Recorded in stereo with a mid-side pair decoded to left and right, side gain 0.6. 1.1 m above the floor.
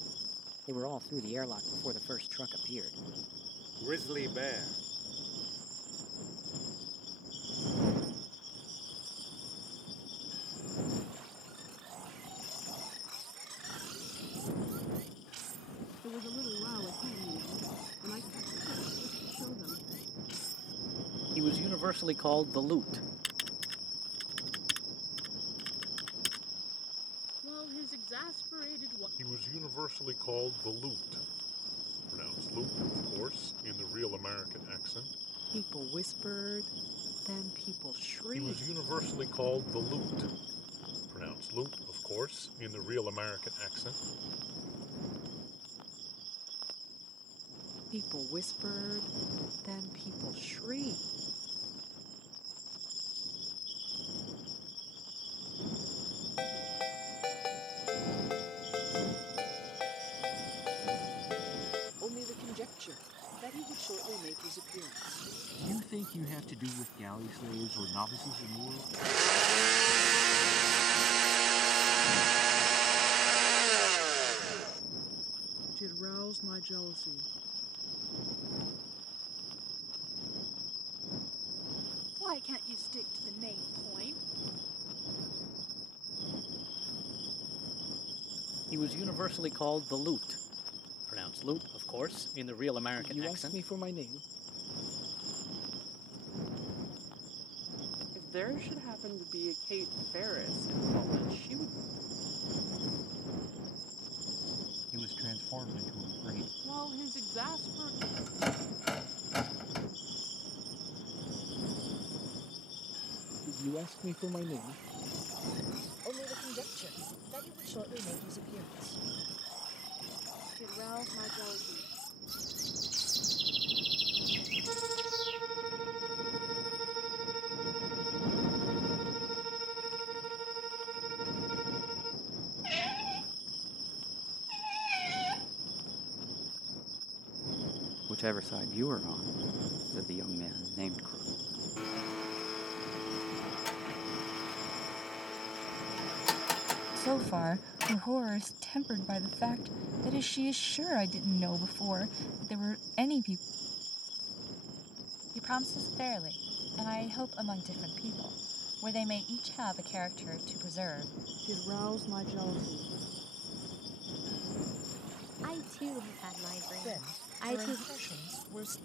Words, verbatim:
They were all through the airlock before the first truck appeared. Grizzly bear. There was a little row at home, and I kept to show them. He was universally called the Loot. Well, his exasperated wife... He was universally called the Loot. Pronounced Loot, of course, in the real American accent. People whispered, then people shrieked. He was universally called the Loot. Pronounced Loot, of course, in the real American accent. People whispered, then people shrieked. Only the conjecture that he would shortly make his appearance. Do you think you have to do with galley slaves or novices in war? She had roused my jealousy. Why can't you stick to the main point? He was universally called the Loot. Pronounced Loot, of course, in the real American you accent. You asked me for my name. If there should happen to be a Kate Ferris in college, she would... He was transformed into a great... Well, his exasperation... Did you ask me for my name? Only the conjecture that he would shortly make his appearance. She had roused my jealousy. Whichever side you were on, said the young man named Crook. So far, her horror is tempered by the fact that as she is sure I didn't know before that there were any people. He promises fairly, and I hope among different people, where they may each have a character to preserve. She had roused my jealousy. I too have had my dreams. Then, I her too impressions were...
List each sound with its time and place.
0.7 s a man speaking: straight ahead
3.8 s a man speaking: 25° right
16.0 s a woman speaking: 30° left
21.4 s a man speaking: 60° right
23.2 s typing on a keyboard: 5° left
27.4 s a woman speaking: 70° left
29.2 s a man speaking: 25° left
35.5 s a woman speaking: 10° left
38.3 s a man speaking: 25° left
47.9 s a woman speaking: 10° right
56.4 s a ringtone: 40° left
62.0 s a woman speaking: 35° right
65.6 s a man speaking: 10° left
68.9 s a blender: 50° right
75.8 s a woman speaking: 65° left
82.2 s a woman speaking: 55° right
88.7 s a man speaking: 35° left
93.0 s a man speaking: 40° left
98.2 s a woman speaking: 70° right
104.9 s a man speaking: 5° right
106.6 s a woman speaking: 55° right
108.0 s a rattle: 5° left
113.5 s a man speaking: 5° left
116.0 s a woman speaking: 5° right
120.6 s a woman speaking: 60° left
122.3 s a bird: 15° right
124.7 s a violin: 55° right
132.6 s a squeak: straight ahead
138.1 s a man speaking: 15° right
141.8 s a blender: 15° left
147.0 s a woman speaking: 5° right
155.3 s a woman speaking: 10° left
161.4 s a woman speaking: 55° right
165.4 s a woman speaking: 20° right
166.8 s a woman speaking: 5° left